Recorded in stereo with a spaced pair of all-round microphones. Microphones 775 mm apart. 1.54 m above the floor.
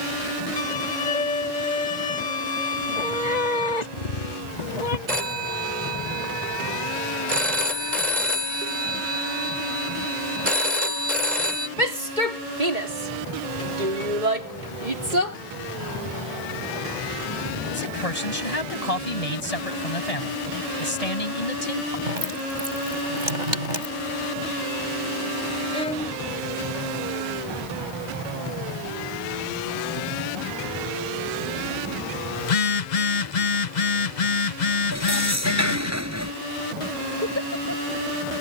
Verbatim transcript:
Mister Penis, do you like pizza? This person should have the coffee made separate from the family. Is standing in the tin cup.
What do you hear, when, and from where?
0.6 s a violin: 65° left (ahead or behind)
2.8 s a cat meowing: 60° left (ahead or behind)
5.1 s a phone ringing: 60° right (ahead or behind)
11.8 s a shout: 70° right (ahead or behind)
17.7 s a man speaking: 50° left (ahead or behind)
22.1 s dripping: 80° right
25.7 s a violin: 5° left (ahead or behind)
32.4 s a phone buzzing: 65° left (ahead or behind)
34.9 s dishes clattering: 20° right (ahead or behind)
37.2 s a giggle: 15° left (ahead or behind)